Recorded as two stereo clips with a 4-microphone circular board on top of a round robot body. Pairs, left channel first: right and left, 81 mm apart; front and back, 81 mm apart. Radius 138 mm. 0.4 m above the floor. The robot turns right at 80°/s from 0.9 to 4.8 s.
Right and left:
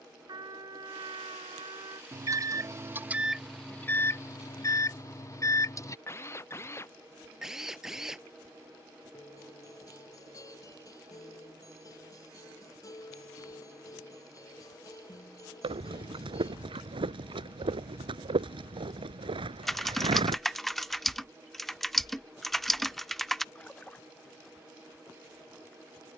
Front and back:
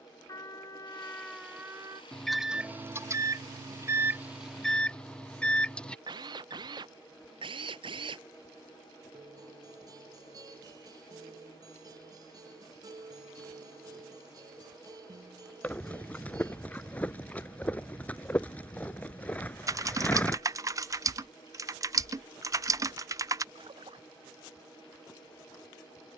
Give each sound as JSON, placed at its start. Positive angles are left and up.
{"t": 0.3, "sound": "a trumpet", "azimuth_deg": 50}
{"t": 2.1, "sound": "a microwave", "azimuth_deg": 75}
{"t": 6.1, "sound": "a drill", "azimuth_deg": -150}
{"t": 7.4, "sound": "a drill", "azimuth_deg": 175}
{"t": 9.1, "sound": "a guitar", "azimuth_deg": -140}
{"t": 15.6, "sound": "breathing", "azimuth_deg": 75}
{"t": 19.6, "sound": "typing on a keyboard", "azimuth_deg": -175}
{"t": 23.6, "sound": "a splash", "azimuth_deg": -165}